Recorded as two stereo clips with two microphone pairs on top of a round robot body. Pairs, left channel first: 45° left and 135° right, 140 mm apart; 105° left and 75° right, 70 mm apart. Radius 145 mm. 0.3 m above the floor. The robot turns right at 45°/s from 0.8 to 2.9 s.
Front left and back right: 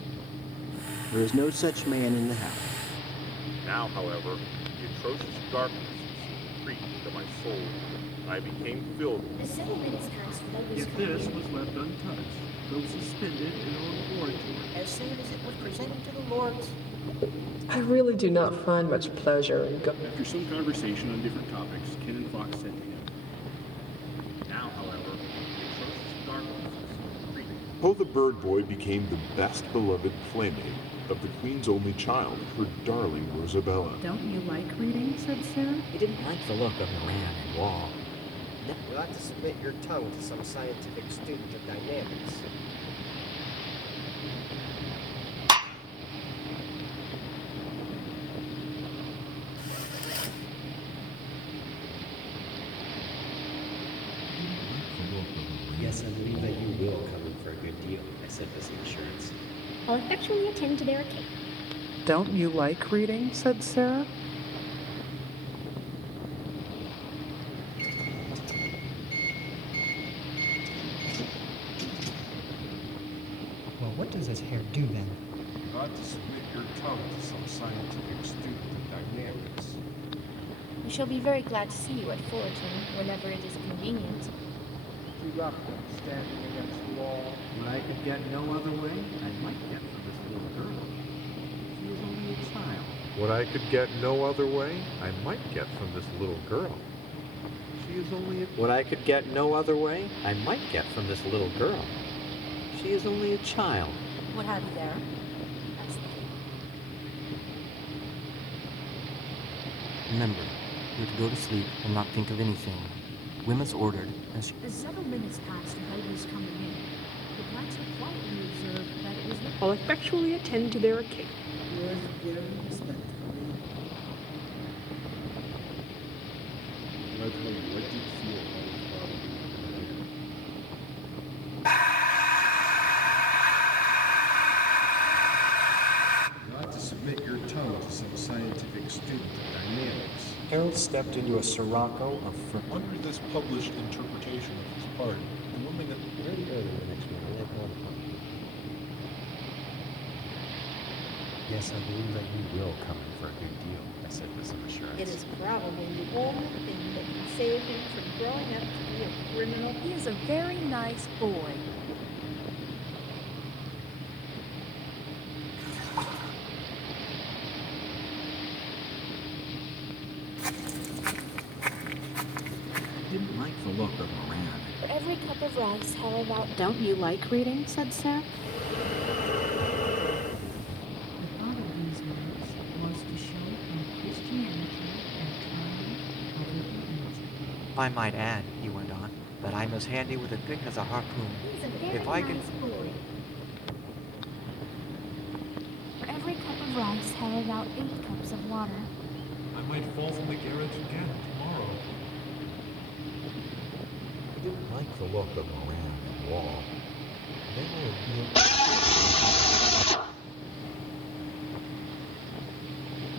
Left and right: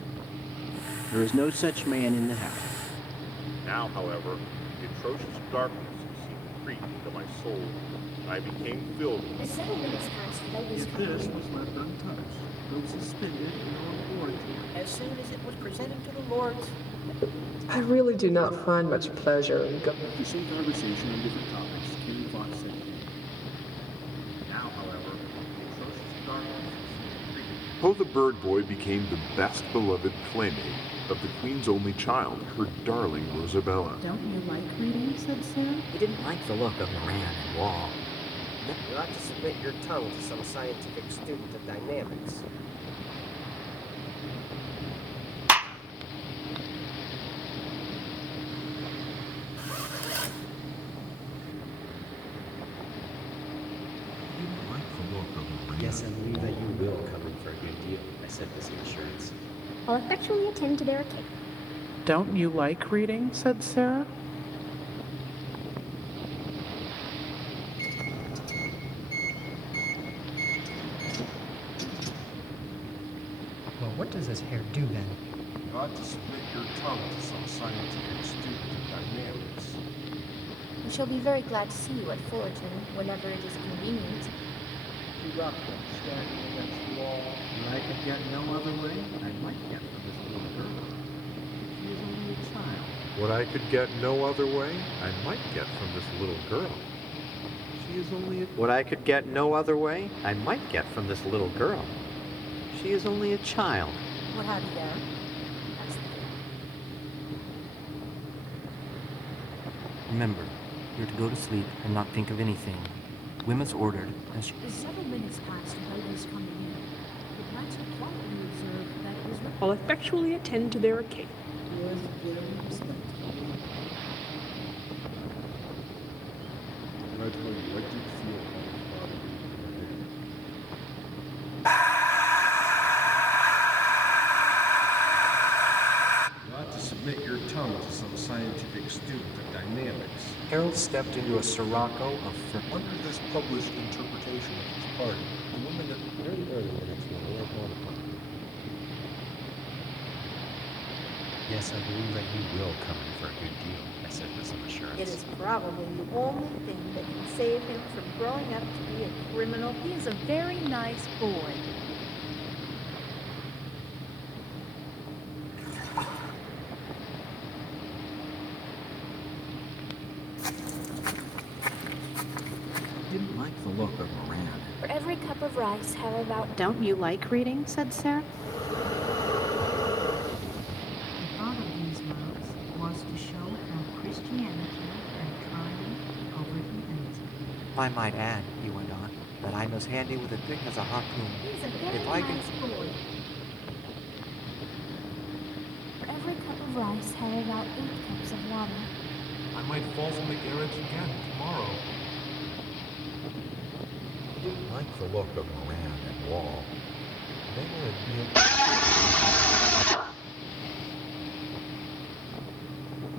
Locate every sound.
1.1 s a man speaking: 65° left, 1.0 m; by 2.6 s 135° left, 1.0 m
3.6 s a man speaking: 165° left, 1.9 m
9.4 s a woman speaking: 55° left, 9 m
10.7 s a man speaking: 125° left, 4.5 m
14.7 s a man speaking: 165° left, 3 m
17.2 s a woman speaking: 100° left, 2.5 m
20.0 s a man speaking: 130° left, 4.5 m
24.5 s a man speaking: 95° left, 5.5 m
27.8 s a man speaking: 50° left, 1.1 m
34.0 s a woman speaking: 125° left, 6 m
35.9 s a man speaking: 55° left, 1.8 m
38.8 s a man speaking: 50° left, 2 m
45.5 s a gunshot: 130° right, 1.4 m
49.6 s a zipper: 45° left, 2.5 m
54.3 s a man speaking: 30° left, 3 m
55.8 s a man speaking: 75° left, 8.5 m
59.9 s a woman speaking: 75° left, 1.4 m
62.1 s a woman speaking: 125° right, 0.9 m
67.7 s a microwave: 95° left, 6.5 m
73.8 s a man speaking: 145° right, 2.5 m
75.6 s a man speaking: 70° left, 4 m
80.8 s a woman speaking: 90° left, 2 m
85.2 s a woman speaking: 115° left, 3 m
87.5 s a man speaking: 115° left, 3.5 m
93.2 s a man speaking: 165° right, 1.2 m
98.6 s a man speaking: 35° left, 1.0 m
104.3 s a woman speaking: 105° left, 3.5 m
110.1 s a man speaking: 115° right, 1.2 m
114.6 s a woman speaking: 115° left, 4.5 m
119.6 s a woman speaking: 175° right, 1.3 m
121.7 s a woman speaking: 120° left, 9 m
127.1 s a man speaking: 90° left, 6.5 m
131.7 s breathing: 50° left, 0.9 m
136.4 s a man speaking: 40° left, 6 m
140.5 s a man speaking: 150° right, 1.9 m
142.7 s a man speaking: 85° left, 2.5 m
146.2 s a man speaking: 80° left, 2 m
151.5 s a man speaking: 20° left, 1.6 m
155.0 s a woman speaking: 55° left, 2.5 m
159.8 s a woman speaking: 125° right, 1.1 m
165.6 s a splash: 155° left, 3 m
170.4 s footsteps: 140° left, 1.5 m; by 172.9 s 125° left, 3 m
173.0 s a man speaking: 105° left, 3 m
174.8 s a woman speaking: 160° right, 1.7 m
176.6 s a woman speaking: 50° left, 1.1 m
178.3 s breathing: 75° left, 0.9 m
181.2 s a woman speaking: 35° left, 4.5 m
187.8 s a man speaking: 140° left, 1.4 m
191.4 s a woman speaking: 65° left, 4.5 m
196.0 s a woman speaking: 130° left, 3.5 m
199.5 s a man speaking: 50° left, 3.5 m
204.3 s a man speaking: 170° right, 2 m
208.3 s a scream: 55° left, 1.0 m